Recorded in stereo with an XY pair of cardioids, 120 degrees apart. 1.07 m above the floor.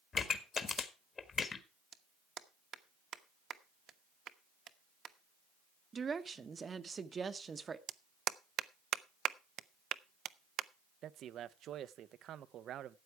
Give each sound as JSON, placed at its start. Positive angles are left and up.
{"t": 0.1, "sound": "a pop", "azimuth_deg": 35, "distance_m": 1.5}
{"t": 1.9, "sound": "a clap", "azimuth_deg": -45, "distance_m": 1.0}
{"t": 5.9, "sound": "a woman speaking", "azimuth_deg": -30, "distance_m": 0.9}
{"t": 7.9, "sound": "a clap", "azimuth_deg": -60, "distance_m": 0.6}
{"t": 11.0, "sound": "a man speaking", "azimuth_deg": -55, "distance_m": 0.6}